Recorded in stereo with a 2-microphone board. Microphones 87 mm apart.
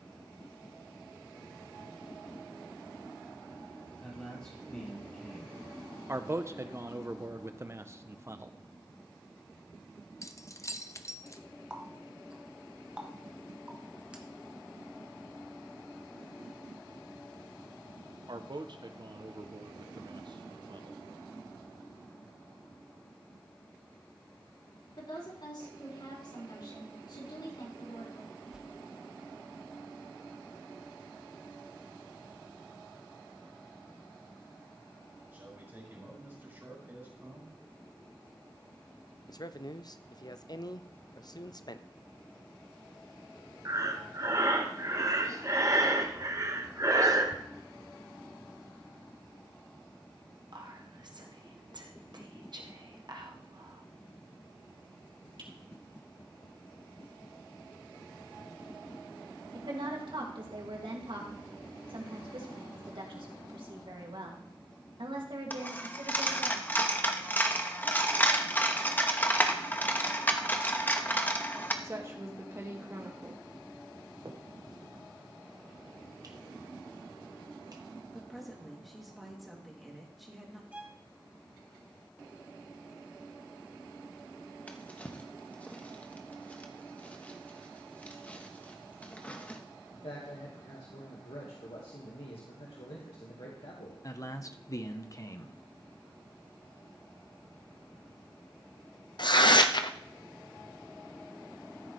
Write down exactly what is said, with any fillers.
At last we came. Our boats had gone overboard with the masts and funnel. Our boats had gone overboard with the masts and funnel. For those of us who have some notion, should do we thank the Lord for that? Shall we take him up, Mister Sharp? Asked Tom. His revenues, if he has any, are soon spent. Could not have talked as they were then talking, sometimes whispering as the Duchess could perceive very well, unless there had been a considerable presence. Such was the Petty Chronicle. But presently she spied something in it she had not... In fact, I had perhaps grown a grudge for what seemed to me his perpetual interest in the great devil. At last, the end came.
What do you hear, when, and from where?
4.0 s a man speaking: 10° left (ahead or behind), 1.3 m
6.1 s a man speaking: 30° right (ahead or behind), 0.7 m
10.2 s keys jangling: 35° left (ahead or behind), 0.6 m
11.7 s a running tap: 10° right (ahead or behind), 1.3 m
18.3 s a man speaking: 55° right (ahead or behind), 0.8 m
25.0 s a woman speaking: 60° left (ahead or behind), 5.5 m
28.5 s a whoosh: 10° right (ahead or behind), 0.5 m
35.3 s a man speaking: 25° right (ahead or behind), 4.5 m
39.3 s a man speaking: 50° left (ahead or behind), 0.6 m
43.6 s breathing: 40° right (ahead or behind), 1.0 m
50.5 s whispering: 55° right (ahead or behind), 1.5 m
55.4 s a finger snap: 65° right (ahead or behind), 3.5 m
59.5 s a woman speaking: 65° right (ahead or behind), 2.5 m
65.5 s a dropped coin: 20° left (ahead or behind), 1.0 m
71.8 s a woman speaking: 30° right (ahead or behind), 2 m
74.2 s a finger snap: 45° right (ahead or behind), 1.2 m
78.1 s a woman speaking: centre (ahead or behind), 3 m
80.7 s a violin: 15° right (ahead or behind), 1.1 m
84.7 s a drawer: 15° left (ahead or behind), 1.1 m
89.9 s a man speaking: 80° left, 1.9 m
94.0 s a man speaking: 40° left (ahead or behind), 0.9 m
99.2 s tearing paper: 60° left (ahead or behind), 0.6 m